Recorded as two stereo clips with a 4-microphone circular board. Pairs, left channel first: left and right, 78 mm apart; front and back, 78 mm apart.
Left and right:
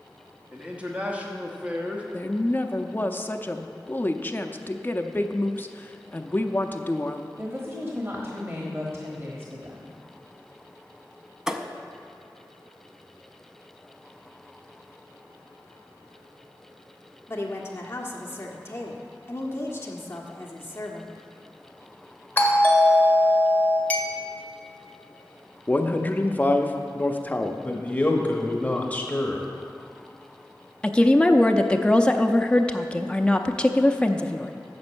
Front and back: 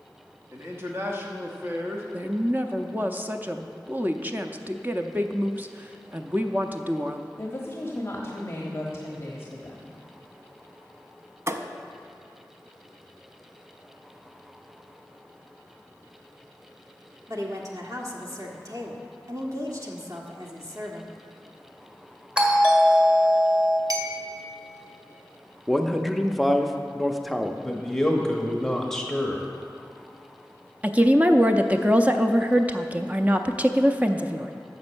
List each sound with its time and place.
0.5 s a man speaking: 150° right, 1.0 m
2.1 s a woman speaking: 135° left, 0.6 m
7.4 s a woman speaking: 45° right, 1.3 m
11.5 s a thud: 170° right, 0.6 m
17.3 s a woman speaking: 140° left, 1.4 m
22.4 s a doorbell: 120° left, 1.5 m
23.9 s a clink: 155° left, 0.9 m
25.7 s a man speaking: 90° left, 0.6 m
27.6 s a man speaking: 70° left, 1.0 m
30.8 s a woman speaking: 145° left, 0.5 m